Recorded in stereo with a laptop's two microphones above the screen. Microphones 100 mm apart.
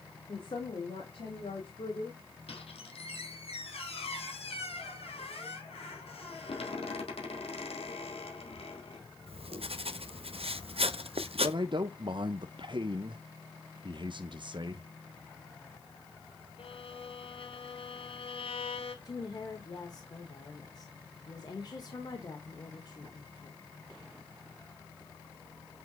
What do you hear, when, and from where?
0.3 s a woman speaking: 50° left (ahead or behind), 1.5 m; by 2.2 s 80° left, 3.5 m
2.5 s a squeak: 75° left (ahead or behind), 3.5 m
9.3 s writing: 75° right (ahead or behind), 0.7 m
11.4 s a man speaking: 50° right (ahead or behind), 0.5 m
16.6 s a violin: 65° left (ahead or behind), 1.6 m
19.1 s a woman speaking: 45° left (ahead or behind), 1.4 m